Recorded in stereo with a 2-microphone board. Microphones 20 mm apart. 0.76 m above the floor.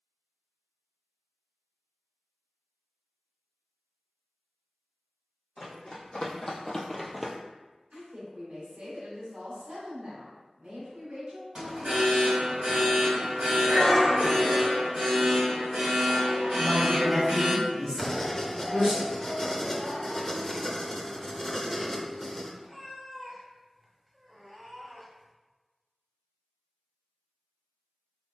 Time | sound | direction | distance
5.6 | running footsteps | 45° left (ahead or behind) | 1.6 m
7.9 | a woman speaking | 70° right (ahead or behind) | 2.0 m
11.6 | an alarm | 60° right (ahead or behind) | 1.6 m
16.6 | a man speaking | 30° right (ahead or behind) | 1.1 m
18.0 | writing | 30° left (ahead or behind) | 0.7 m
22.6 | a cat meowing | centre (ahead or behind) | 1.2 m